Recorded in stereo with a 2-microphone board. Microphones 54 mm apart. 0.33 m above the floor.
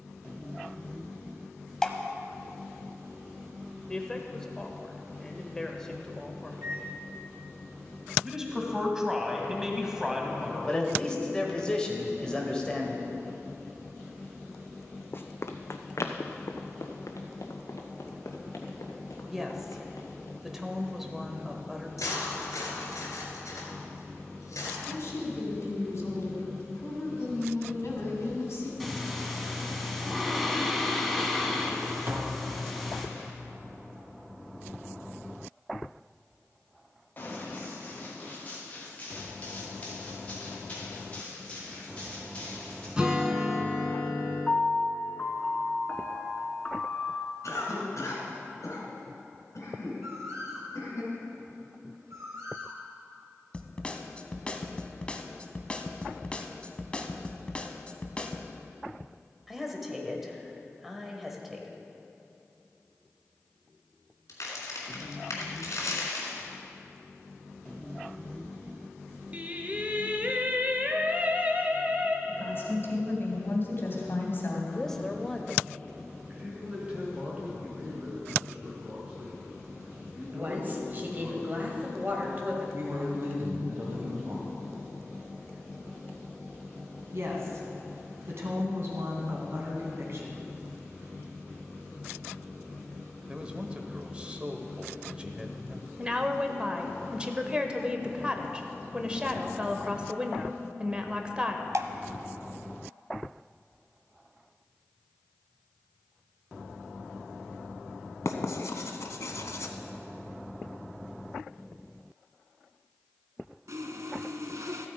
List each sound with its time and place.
1.8 s dripping: 10° left (ahead or behind), 0.9 m
3.9 s a man speaking: 10° left (ahead or behind), 0.8 m
6.5 s a microwave: 75° right (ahead or behind), 4 m
8.2 s a man speaking: 10° right (ahead or behind), 1.8 m
10.7 s a man speaking: 15° left (ahead or behind), 1.5 m
15.1 s running footsteps: 45° left (ahead or behind), 0.7 m; by 20.3 s 70° left (ahead or behind), 3.5 m
19.3 s a woman speaking: 5° right (ahead or behind), 1.2 m
22.0 s cutlery clinking: 80° left, 2.5 m
24.9 s a woman speaking: 60° left (ahead or behind), 2.5 m
28.8 s breathing: centre (ahead or behind), 1.7 m
32.1 s tapping: 45° right (ahead or behind), 2.5 m
37.2 s running footsteps: 35° left (ahead or behind), 3.5 m; by 42.9 s 20° left (ahead or behind), 6 m
43.0 s a guitar: 15° right (ahead or behind), 2.5 m
44.5 s a piano: 30° left (ahead or behind), 0.9 m
47.4 s a cough: 70° left (ahead or behind), 3.5 m
50.0 s a bird: 65° right (ahead or behind), 3 m
53.5 s a snare drum: 20° left (ahead or behind), 0.8 m
59.5 s a woman speaking: 5° right (ahead or behind), 1.5 m
64.3 s a crack: 75° left (ahead or behind), 2.5 m
69.3 s singing: 30° right (ahead or behind), 1.1 m
72.3 s a woman speaking: 45° left (ahead or behind), 2 m
74.7 s a woman speaking: 10° left (ahead or behind), 0.9 m
76.3 s a man speaking: 25° right (ahead or behind), 3.5 m
80.3 s a woman speaking: 35° right (ahead or behind), 2.0 m
82.7 s a man speaking: 50° right (ahead or behind), 1.7 m
87.1 s a woman speaking: 55° right (ahead or behind), 2.5 m
93.3 s a man speaking: 20° right (ahead or behind), 0.9 m
96.0 s a woman speaking: 20° right (ahead or behind), 0.8 m
101.7 s dripping: 70° right (ahead or behind), 0.6 m
108.2 s writing: 75° left (ahead or behind), 0.9 m
113.7 s sawing: 80° right, 0.8 m